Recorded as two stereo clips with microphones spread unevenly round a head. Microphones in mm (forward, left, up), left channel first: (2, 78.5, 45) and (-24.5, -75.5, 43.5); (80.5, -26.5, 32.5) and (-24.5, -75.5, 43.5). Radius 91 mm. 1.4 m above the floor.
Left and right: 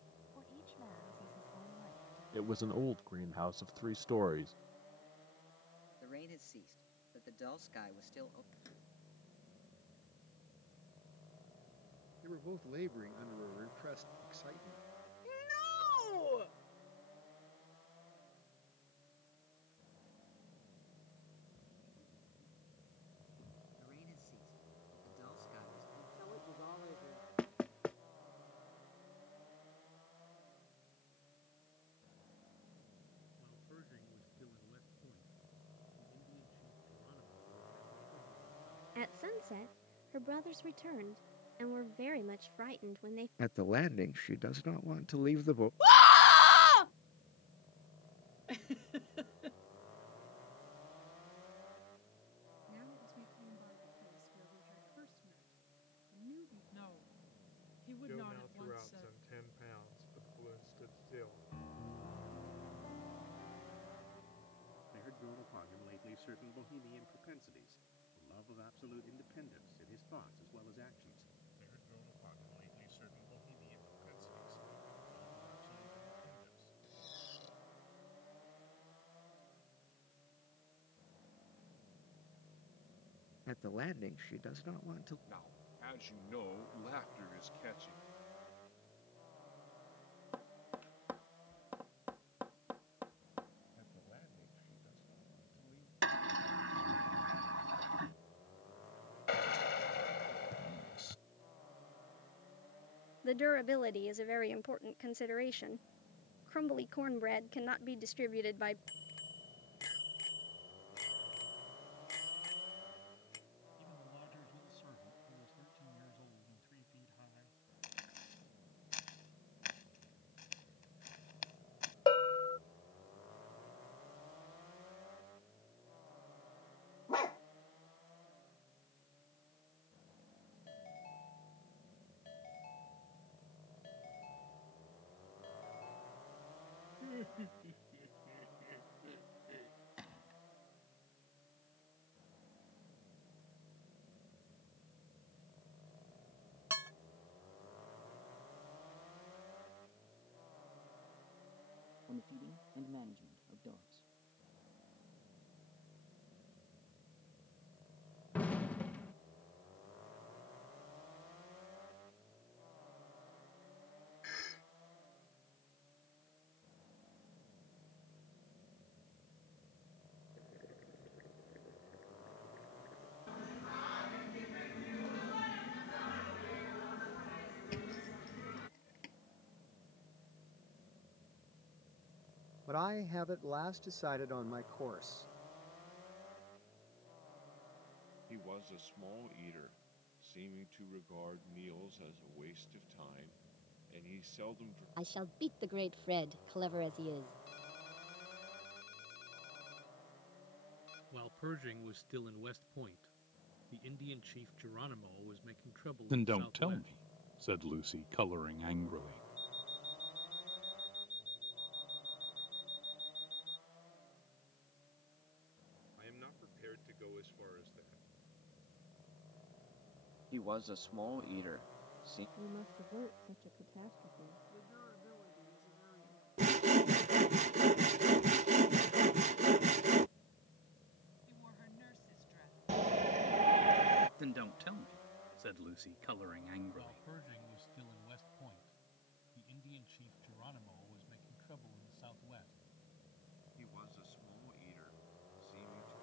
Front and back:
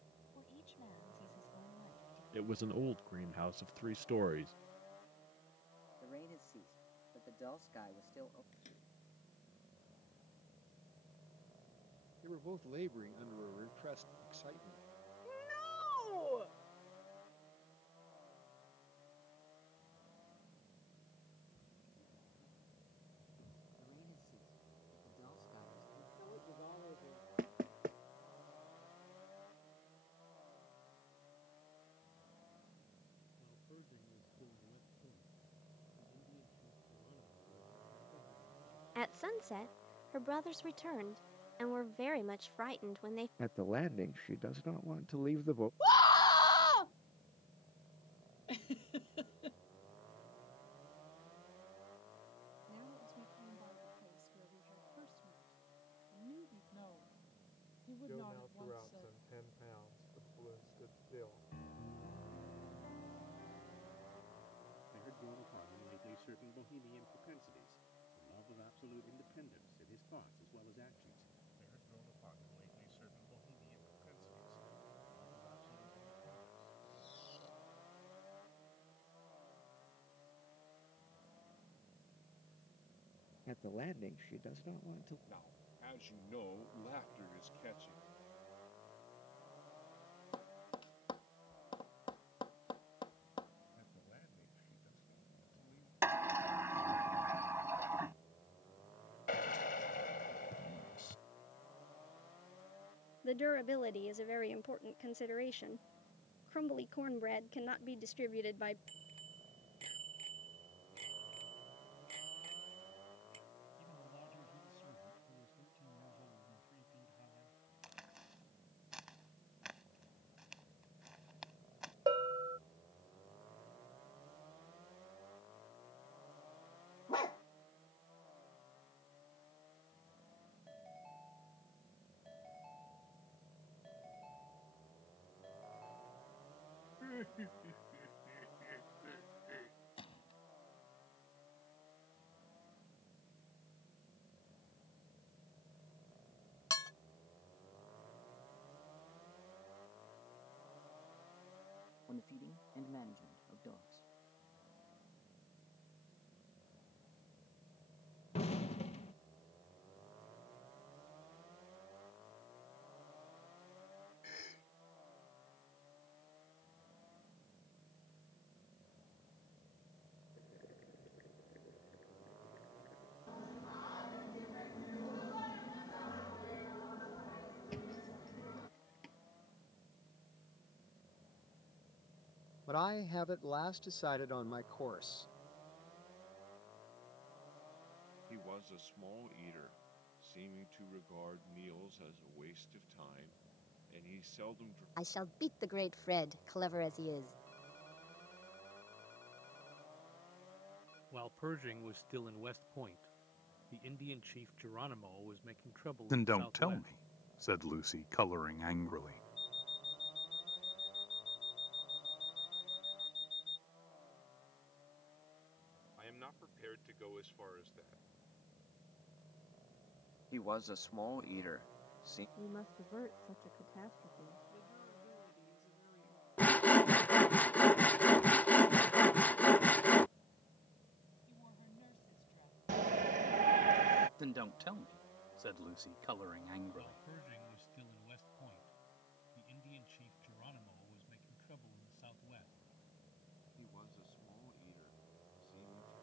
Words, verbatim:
It was an old greenhouse of three stories. The rain had ceased, but the dull sky was still open. They were both laboring under a repressed excitement. No! The rain had ceased. The dull sky was open. So it was all over. While Pershing was filling wet paint, the Indian chief Geronimo. At sunset, her brothers returned and were very much frightened when they... At the landing, she does not want to leave the boat. Ah! Now as we came by the place where we had first met, I knew he... No, he would Joe not now threw out some ten pounds, but the balloon stood still. There had grown upon him lately certain bohemian propensities, the love of absolute independence in his thoughts as well as actions. There had grown upon him lately certain bohemian propensities, the love of absolute independence. At the landing, she does not want to... Now, as you know, laughter is catching. At the landing, she does not want to leave. The durability is a very important consideration. Crumbly cornbread cannot be distributed by... Even the lodger's little servant, who was thirteen years old and three feet high. On the feeding and management of dogs. But I have at last decided on my course. He was a small eater, seeming to regard meals as a waste of time, and he seldom... Dr- I shall beat the great Fred, clever as he is. While Pershing was still in West Point, the Indian chief Geronimo was making trouble. Then don't tell me, said Lucy, coloring angrily. I am not prepared to go as far as that. He was a small eater. See? We must avert such a catastrophe. The durability is a very important... She wore her nurse's dress. Then don't tell me, said Lucy, coloring angrily. While Pershing was still in West Point, the Indian chief Geronimo was making trouble in the southwest. He was a small eater, seeming to...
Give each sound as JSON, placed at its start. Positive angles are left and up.
{"t": 0.3, "sound": "a woman speaking", "azimuth_deg": 0}
{"t": 2.3, "sound": "a man speaking", "azimuth_deg": -165}
{"t": 6.0, "sound": "a man speaking", "azimuth_deg": 100}
{"t": 8.5, "sound": "a microwave", "azimuth_deg": 10}
{"t": 12.2, "sound": "a man speaking", "azimuth_deg": -125}
{"t": 15.2, "sound": "a shout", "azimuth_deg": 110}
{"t": 21.6, "sound": "writing", "azimuth_deg": 30}
{"t": 23.8, "sound": "a man speaking", "azimuth_deg": 90}
{"t": 25.9, "sound": "a woman speaking", "azimuth_deg": 60}
{"t": 27.4, "sound": "knocking", "azimuth_deg": 160}
{"t": 33.4, "sound": "a man speaking", "azimuth_deg": 85}
{"t": 39.0, "sound": "a woman speaking", "azimuth_deg": -65}
{"t": 43.4, "sound": "a man speaking", "azimuth_deg": 110}
{"t": 45.8, "sound": "a scream", "azimuth_deg": 90}
{"t": 48.5, "sound": "a giggle", "azimuth_deg": -10}
{"t": 52.7, "sound": "a woman speaking", "azimuth_deg": -115}
{"t": 56.7, "sound": "a woman speaking", "azimuth_deg": 90}
{"t": 58.1, "sound": "a man speaking", "azimuth_deg": 95}
{"t": 61.5, "sound": "a piano", "azimuth_deg": 30}
{"t": 64.9, "sound": "a man speaking", "azimuth_deg": 55}
{"t": 71.6, "sound": "a man speaking", "azimuth_deg": 115}
{"t": 76.8, "sound": "a squeak", "azimuth_deg": 80}
{"t": 83.5, "sound": "a man speaking", "azimuth_deg": 75}
{"t": 85.3, "sound": "a man speaking", "azimuth_deg": 60}
{"t": 90.3, "sound": "tapping", "azimuth_deg": -20}
{"t": 93.8, "sound": "a man speaking", "azimuth_deg": 25}
{"t": 96.0, "sound": "a sliding door", "azimuth_deg": -90}
{"t": 99.3, "sound": "a drill", "azimuth_deg": 50}
{"t": 103.2, "sound": "a woman speaking", "azimuth_deg": 45}
{"t": 108.9, "sound": "a bicycle bell", "azimuth_deg": 150}
{"t": 113.8, "sound": "a man speaking", "azimuth_deg": 60}
{"t": 117.8, "sound": "a crack", "azimuth_deg": 120}
{"t": 122.1, "sound": "a bell", "azimuth_deg": 140}
{"t": 127.1, "sound": "a dog barking", "azimuth_deg": 45}
{"t": 130.7, "sound": "a ringtone", "azimuth_deg": 120}
{"t": 137.0, "sound": "laughter", "azimuth_deg": -50}
{"t": 140.0, "sound": "a gunshot", "azimuth_deg": -15}
{"t": 146.7, "sound": "dishes clattering", "azimuth_deg": -30}
{"t": 152.1, "sound": "a man speaking", "azimuth_deg": -35}
{"t": 158.3, "sound": "an explosion", "azimuth_deg": 0}
{"t": 164.2, "sound": "a cough", "azimuth_deg": 75}
{"t": 170.3, "sound": "boiling", "azimuth_deg": 45}
{"t": 173.3, "sound": "singing", "azimuth_deg": 90}
{"t": 177.7, "sound": "a thud", "azimuth_deg": 115}
{"t": 182.7, "sound": "a man speaking", "azimuth_deg": -30}
{"t": 188.3, "sound": "a man speaking", "azimuth_deg": -140}
{"t": 195.0, "sound": "a woman speaking", "azimuth_deg": -35}
{"t": 197.5, "sound": "a ringtone", "azimuth_deg": 105}
{"t": 201.1, "sound": "a man speaking", "azimuth_deg": -85}
{"t": 206.1, "sound": "a man speaking", "azimuth_deg": -40}
{"t": 209.4, "sound": "an alarm clock", "azimuth_deg": -15}
{"t": 216.0, "sound": "a man speaking", "azimuth_deg": -75}
{"t": 220.3, "sound": "a man speaking", "azimuth_deg": -35}
{"t": 222.4, "sound": "a woman speaking", "azimuth_deg": -45}
{"t": 224.5, "sound": "a woman speaking", "azimuth_deg": 5}
{"t": 226.4, "sound": "sawing", "azimuth_deg": -50}
{"t": 231.3, "sound": "a woman speaking", "azimuth_deg": 85}
{"t": 232.7, "sound": "a shout", "azimuth_deg": -150}
{"t": 234.2, "sound": "a man speaking", "azimuth_deg": -100}
{"t": 236.8, "sound": "a man speaking", "azimuth_deg": 15}
{"t": 243.6, "sound": "a man speaking", "azimuth_deg": 90}